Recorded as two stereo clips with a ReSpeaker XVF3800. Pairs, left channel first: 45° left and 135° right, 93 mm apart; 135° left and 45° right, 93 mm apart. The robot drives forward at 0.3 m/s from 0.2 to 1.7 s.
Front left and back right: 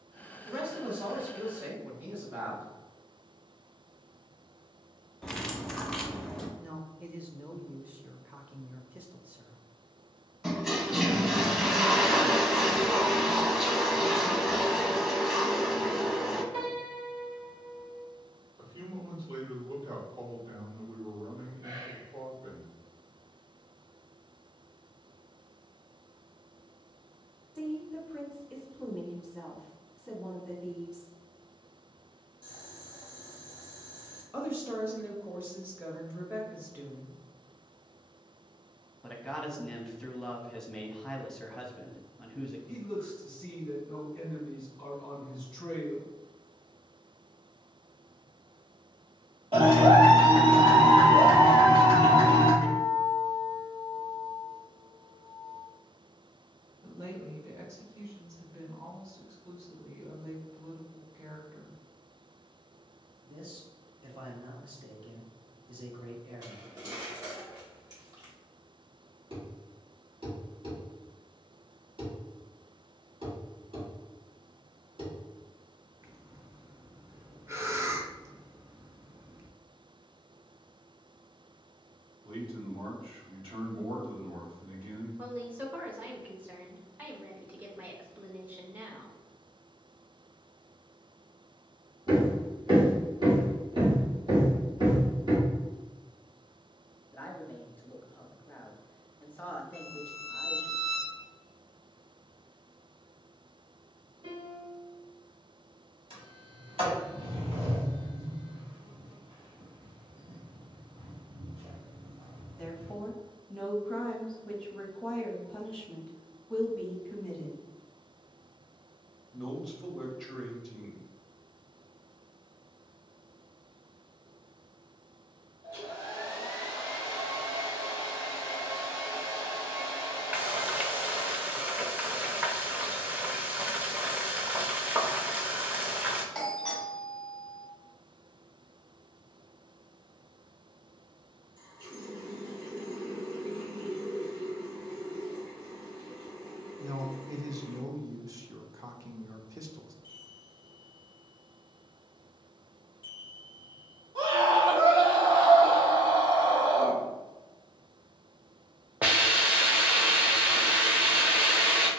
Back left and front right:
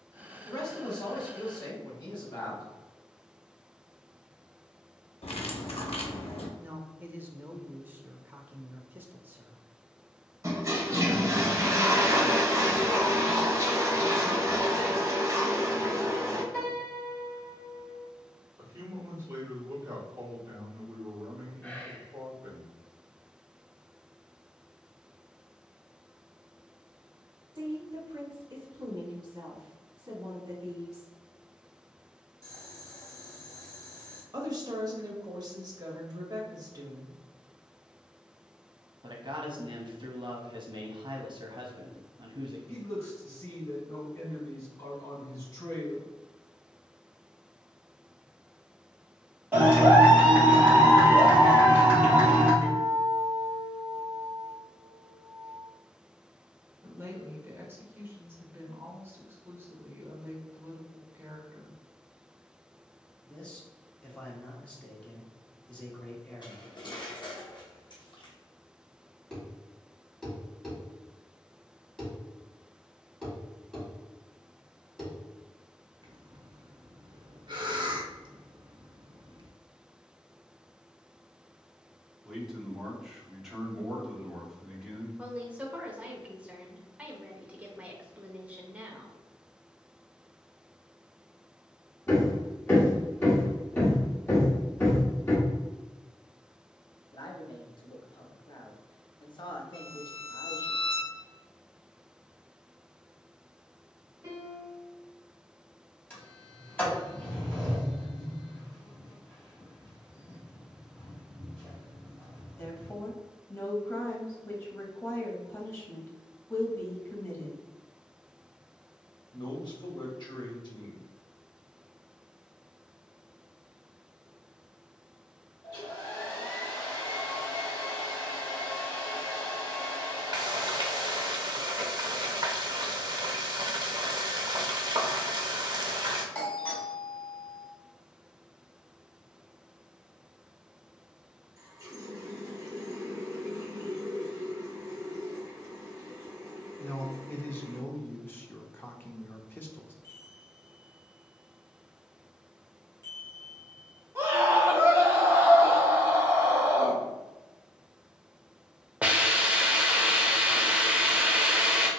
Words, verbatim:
The rest of us always feel safe when he is about. No, it is no use your cocking your pistol, sir. A few moments later, the lookout called down that we were running into the fog bank. "See, the prince is pluming himself," said one of the thieves. Other stars in their courses governed Rebecca's doom. But a goddess nymph through love has made Hylas her husband, on whose... He looks to see that no enemies are on his trail. Lately, the executions have been almost exclusively of a political character. This, if I am not mistaken, is a great error. Late in the march, we turned more to the north, and again... Only, so far as I am concerned, I am ready to give my explanation now. But I remained to look upon the crowd, and saw a thing which I should... Therefore, no crimes which require punishment will be committed. Notes for Lecture eighteen. No, it is no use your cocking your pistols.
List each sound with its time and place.
0.5 s a man speaking: 155° left, 1.1 m; by 2.6 s 165° left, 1.3 m
5.2 s cutlery clinking: 130° left, 0.6 m
6.6 s a man speaking: 80° right, 0.5 m
10.4 s a toilet flushing: 55° right, 0.7 m
16.5 s a piano: 145° right, 1.3 m
18.6 s a man speaking: 105° right, 1.6 m
21.6 s whispering: 160° right, 0.7 m
27.6 s a woman speaking: 55° right, 1.3 m
32.4 s boiling: 170° right, 1.1 m
34.3 s a woman speaking: 70° right, 1.1 m
39.0 s a man speaking: 35° right, 0.8 m
42.7 s a man speaking: 120° left, 1.2 m
49.5 s a clap: 115° right, 1.6 m
52.6 s a guitar: 100° right, 1.9 m
56.8 s a woman speaking: 95° right, 1.1 m
63.2 s a man speaking: 150° right, 1.1 m
66.4 s cutlery clinking: 175° left, 0.9 m
69.3 s a thud: 140° right, 1.8 m
76.0 s breathing: 75° right, 0.6 m
82.2 s a man speaking: 130° right, 1.3 m
85.2 s a woman speaking: 100° right, 0.7 m
92.1 s hammering: 165° right, 1.3 m
97.1 s a man speaking: 115° left, 0.7 m
99.7 s a violin: 160° right, 1.6 m
104.2 s a piano: 100° right, 1.8 m
106.1 s a sliding door: 155° right, 1.6 m
112.6 s a woman speaking: 120° left, 0.8 m
119.3 s a man speaking: 135° left, 0.9 m
125.6 s a hair dryer: 175° left, 1.4 m
130.3 s frying: 65° right, 0.5 m
136.3 s a doorbell: 115° left, 1.2 m
141.6 s a running tap: 100° right, 1.4 m
146.8 s a man speaking: 165° right, 0.5 m
150.0 s a chime: 165° right, 1.7 m
154.2 s a scream: 105° right, 1.5 m
159.0 s a hiss: 95° right, 0.7 m